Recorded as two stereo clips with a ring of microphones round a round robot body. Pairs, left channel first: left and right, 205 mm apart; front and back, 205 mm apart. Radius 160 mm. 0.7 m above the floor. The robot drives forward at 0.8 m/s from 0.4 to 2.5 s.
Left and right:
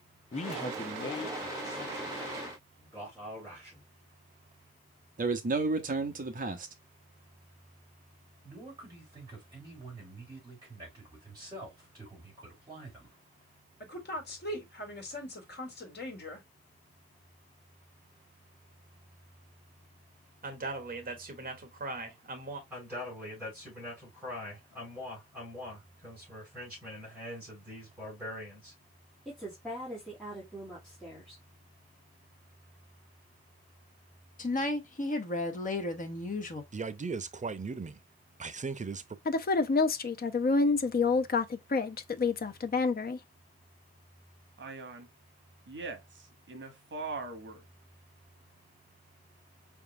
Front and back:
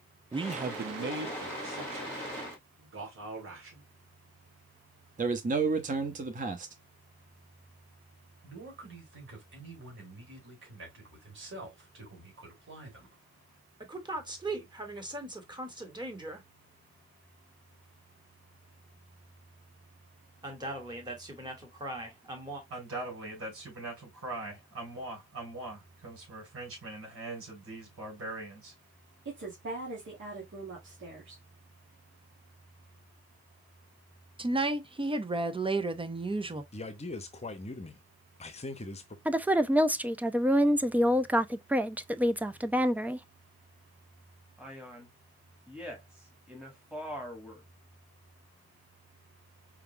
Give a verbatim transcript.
We have been made got our ration. There is no return to the past. Nor could he think of anyone immediately connected with himself to whom he could apply them. I could not sleep, having a sense of constant danger. Undoubtedly, that supernatural cry, à moi. Undoubtedly, that supernatural cry, à moi, à moi, comes from a Frenchman in the hands of these barbarians. It's as bad as the attic room upstairs. Tonight, he had read later than usual. The idea is quite new to me. I think it is... At the foot of Mill Street are the ruins of the old Gothic bridge that leads off to Banbury. Ion, yes, in a far worse.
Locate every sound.
0.3 s a man speaking: 125° left, 0.5 m; by 3.8 s 170° left, 1.9 m
5.2 s a man speaking: 135° right, 0.8 m
8.4 s a man speaking: 160° right, 2.5 m
13.8 s a woman speaking: 115° left, 1.9 m
20.4 s a man speaking: 115° right, 1.5 m
22.7 s a man speaking: 175° right, 3.5 m
29.2 s a woman speaking: 175° left, 1.7 m
34.4 s a woman speaking: 125° left, 0.9 m
36.7 s a man speaking: 45° right, 0.6 m
39.2 s a woman speaking: 100° left, 0.6 m
44.6 s a man speaking: 95° right, 1.4 m